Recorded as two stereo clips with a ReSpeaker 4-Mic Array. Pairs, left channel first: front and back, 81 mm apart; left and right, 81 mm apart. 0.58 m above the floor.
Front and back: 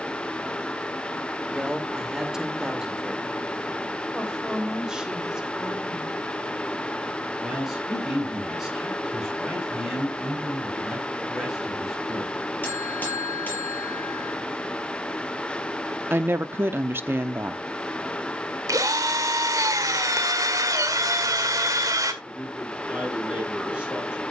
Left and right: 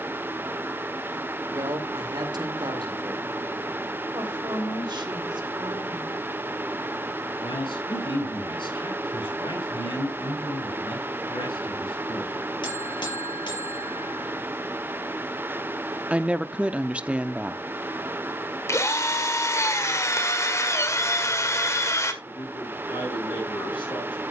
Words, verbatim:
Well, I have ten thousand here. Well, for a month she is fine. Now, speaking of nice, keep his right hand under mine for the rest of his trip. I never could understand that. We could try to live with disruption.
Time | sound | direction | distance
1.5 | a woman speaking | 95° right | 2 m
4.1 | a woman speaking | 100° right | 3 m
7.4 | a man speaking | 95° left | 7 m
12.6 | a buzzer | 70° left | 5 m
16.1 | a woman speaking | 150° right | 0.7 m
18.7 | a drill | 140° left | 1.7 m
22.2 | a man speaking | 105° left | 7 m